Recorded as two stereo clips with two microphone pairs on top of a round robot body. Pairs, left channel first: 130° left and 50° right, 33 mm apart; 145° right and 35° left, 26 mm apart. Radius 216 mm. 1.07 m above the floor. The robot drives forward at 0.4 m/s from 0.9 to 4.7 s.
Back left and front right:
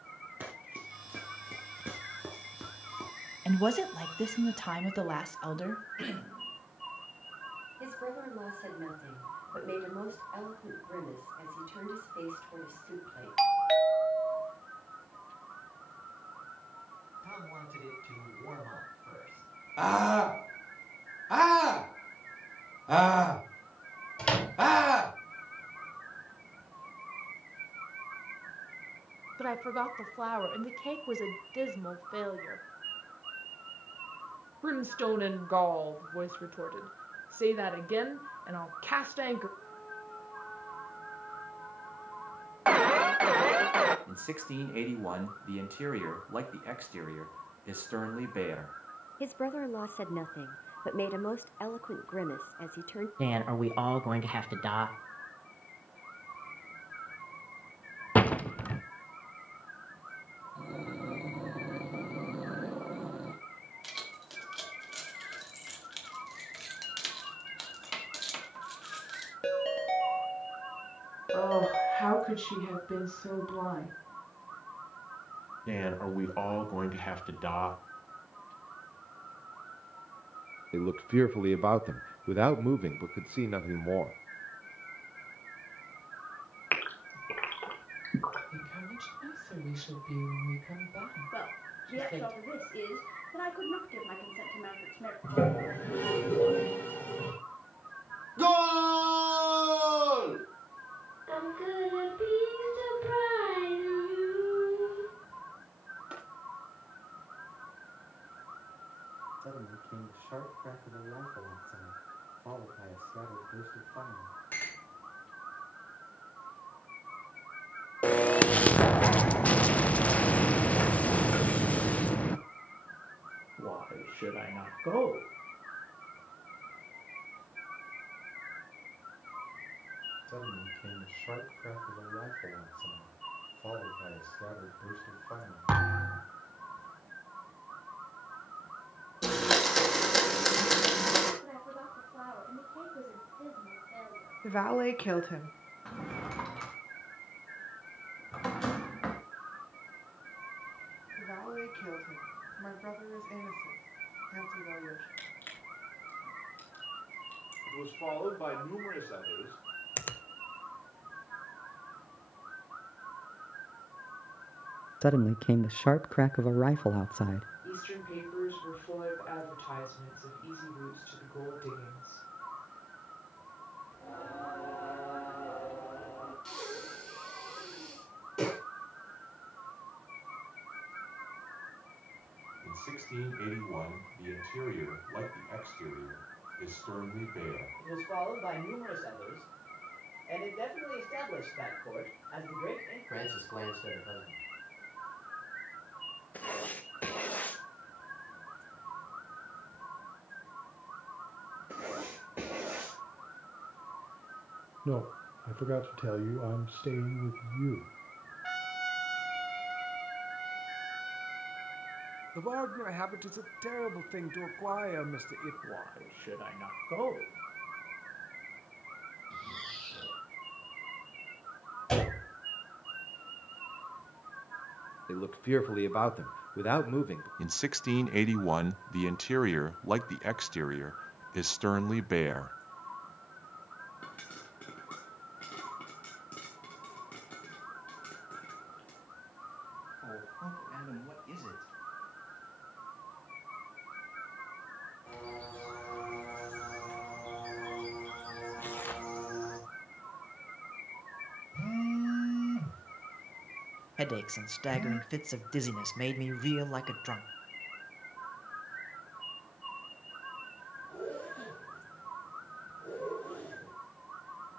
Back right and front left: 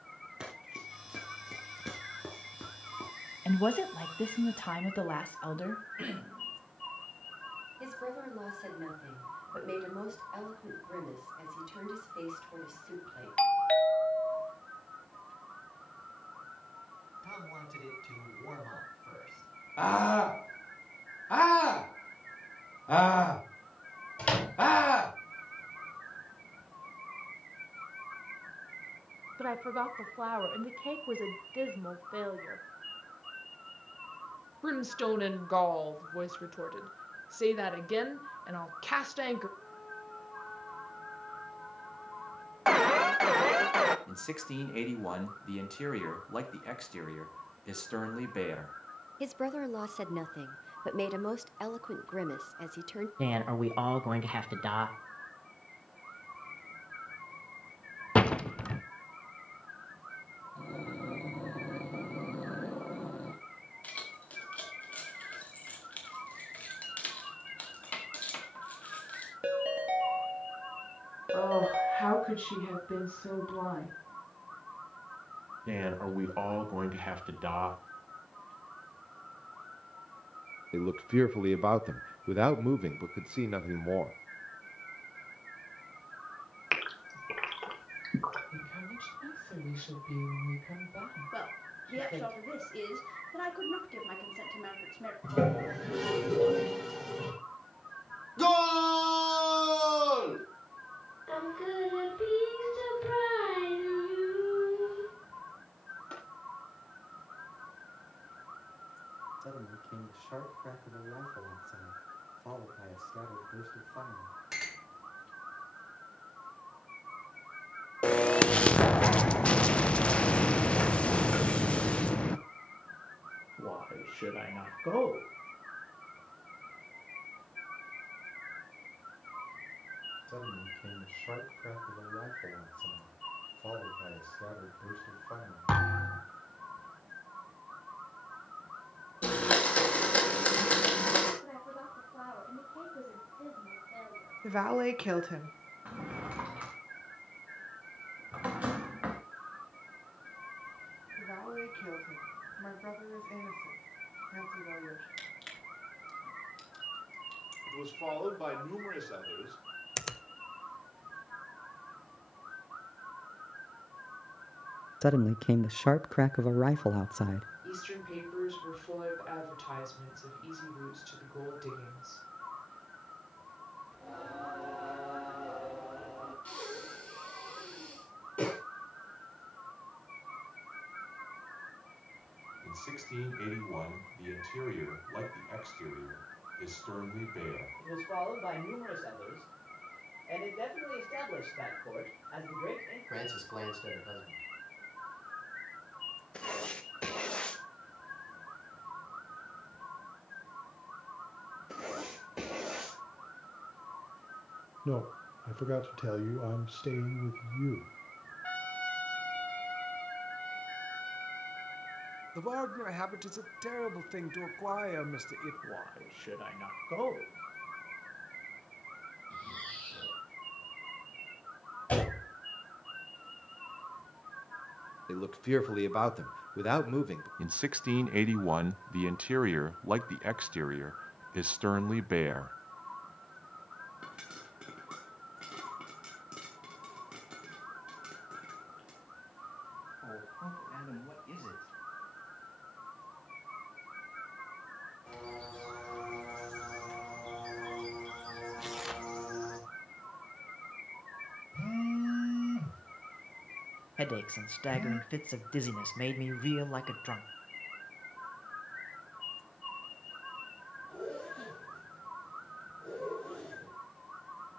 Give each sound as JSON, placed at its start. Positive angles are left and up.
{"t": 0.4, "sound": "running footsteps", "azimuth_deg": -20, "distance_m": 2.5}
{"t": 3.5, "sound": "a woman speaking", "azimuth_deg": -145, "distance_m": 1.3}
{"t": 6.0, "sound": "throat clearing", "azimuth_deg": 45, "distance_m": 3.0}
{"t": 7.8, "sound": "a woman speaking", "azimuth_deg": -35, "distance_m": 4.5}
{"t": 13.4, "sound": "a doorbell", "azimuth_deg": -150, "distance_m": 1.6}
{"t": 17.2, "sound": "a man speaking", "azimuth_deg": -70, "distance_m": 7.0}
{"t": 19.8, "sound": "a scream", "azimuth_deg": -130, "distance_m": 3.5}
{"t": 24.2, "sound": "a microwave", "azimuth_deg": -170, "distance_m": 4.5}
{"t": 29.4, "sound": "a woman speaking", "azimuth_deg": 25, "distance_m": 1.2}
{"t": 34.6, "sound": "a woman speaking", "azimuth_deg": -60, "distance_m": 1.3}
{"t": 39.6, "sound": "a flute", "azimuth_deg": 160, "distance_m": 7.0}
{"t": 42.7, "sound": "an alarm", "azimuth_deg": -35, "distance_m": 1.3}
{"t": 44.1, "sound": "a man speaking", "azimuth_deg": -80, "distance_m": 2.0}
{"t": 49.2, "sound": "a woman speaking", "azimuth_deg": 125, "distance_m": 0.6}
{"t": 53.2, "sound": "a man speaking", "azimuth_deg": -5, "distance_m": 1.2}
{"t": 58.1, "sound": "a door slam", "azimuth_deg": 170, "distance_m": 0.7}
{"t": 60.5, "sound": "breathing", "azimuth_deg": -115, "distance_m": 1.2}
{"t": 63.8, "sound": "keys jangling", "azimuth_deg": -140, "distance_m": 2.0}
{"t": 69.4, "sound": "a ringtone", "azimuth_deg": 60, "distance_m": 0.9}
{"t": 71.3, "sound": "a woman speaking", "azimuth_deg": -160, "distance_m": 9.5}
{"t": 75.7, "sound": "a man speaking", "azimuth_deg": 70, "distance_m": 2.0}
{"t": 80.7, "sound": "a man speaking", "azimuth_deg": -10, "distance_m": 0.5}
{"t": 86.7, "sound": "a gasp", "azimuth_deg": 130, "distance_m": 2.5}
{"t": 88.5, "sound": "a woman speaking", "azimuth_deg": -130, "distance_m": 6.5}
{"t": 91.3, "sound": "a woman speaking", "azimuth_deg": 145, "distance_m": 2.5}
{"t": 95.2, "sound": "a toilet flushing", "azimuth_deg": 120, "distance_m": 3.0}
{"t": 98.4, "sound": "a shout", "azimuth_deg": -75, "distance_m": 4.0}
{"t": 101.3, "sound": "singing", "azimuth_deg": -85, "distance_m": 3.5}
{"t": 106.1, "sound": "tapping", "azimuth_deg": -110, "distance_m": 6.0}
{"t": 109.4, "sound": "a man speaking", "azimuth_deg": -60, "distance_m": 4.0}
{"t": 114.5, "sound": "a clink", "azimuth_deg": 110, "distance_m": 3.5}
{"t": 118.0, "sound": "an explosion", "azimuth_deg": 175, "distance_m": 0.6}
{"t": 123.6, "sound": "a man speaking", "azimuth_deg": -60, "distance_m": 1.9}
{"t": 130.3, "sound": "a man speaking", "azimuth_deg": 180, "distance_m": 5.0}
{"t": 135.7, "sound": "a thud", "azimuth_deg": -110, "distance_m": 6.5}
{"t": 139.2, "sound": "a blender", "azimuth_deg": -150, "distance_m": 3.0}
{"t": 141.4, "sound": "a woman speaking", "azimuth_deg": -115, "distance_m": 4.0}
{"t": 144.4, "sound": "a woman speaking", "azimuth_deg": 85, "distance_m": 1.5}
{"t": 145.8, "sound": "a drawer", "azimuth_deg": 45, "distance_m": 0.6}
{"t": 151.2, "sound": "a woman speaking", "azimuth_deg": -165, "distance_m": 8.5}
{"t": 155.2, "sound": "crushing", "azimuth_deg": 140, "distance_m": 4.0}
{"t": 157.7, "sound": "a man speaking", "azimuth_deg": 130, "distance_m": 4.0}
{"t": 160.0, "sound": "a finger snap", "azimuth_deg": 145, "distance_m": 0.8}
{"t": 165.0, "sound": "a man speaking", "azimuth_deg": 155, "distance_m": 0.5}
{"t": 167.6, "sound": "a woman speaking", "azimuth_deg": 130, "distance_m": 5.5}
{"t": 173.9, "sound": "singing", "azimuth_deg": 135, "distance_m": 3.5}
{"t": 176.4, "sound": "breathing", "azimuth_deg": -160, "distance_m": 6.0}
{"t": 182.6, "sound": "a man speaking", "azimuth_deg": -60, "distance_m": 5.0}
{"t": 187.8, "sound": "a man speaking", "azimuth_deg": -165, "distance_m": 6.5}
{"t": 193.1, "sound": "a man speaking", "azimuth_deg": 150, "distance_m": 7.0}
{"t": 196.3, "sound": "writing", "azimuth_deg": 165, "distance_m": 0.6}
{"t": 201.7, "sound": "writing", "azimuth_deg": -30, "distance_m": 0.5}
{"t": 204.8, "sound": "a man speaking", "azimuth_deg": -70, "distance_m": 1.0}
{"t": 208.4, "sound": "a trumpet", "azimuth_deg": -145, "distance_m": 2.5}
{"t": 212.3, "sound": "a man speaking", "azimuth_deg": -35, "distance_m": 1.0}
{"t": 215.6, "sound": "a man speaking", "azimuth_deg": -50, "distance_m": 1.8}
{"t": 219.3, "sound": "a squeak", "azimuth_deg": -155, "distance_m": 8.5}
{"t": 221.9, "sound": "a door slam", "azimuth_deg": -160, "distance_m": 7.0}
{"t": 225.1, "sound": "a man speaking", "azimuth_deg": 150, "distance_m": 1.0}
{"t": 227.4, "sound": "a man speaking", "azimuth_deg": 30, "distance_m": 0.6}
{"t": 234.0, "sound": "a pop", "azimuth_deg": 75, "distance_m": 0.7}
{"t": 240.0, "sound": "a man speaking", "azimuth_deg": -130, "distance_m": 3.0}
{"t": 245.1, "sound": "a bird", "azimuth_deg": 170, "distance_m": 7.0}
{"t": 248.6, "sound": "tearing paper", "azimuth_deg": 115, "distance_m": 1.1}
{"t": 251.5, "sound": "a phone buzzing", "azimuth_deg": -175, "distance_m": 8.5}
{"t": 254.0, "sound": "a man speaking", "azimuth_deg": -155, "distance_m": 1.2}
{"t": 260.9, "sound": "a zipper", "azimuth_deg": 170, "distance_m": 7.0}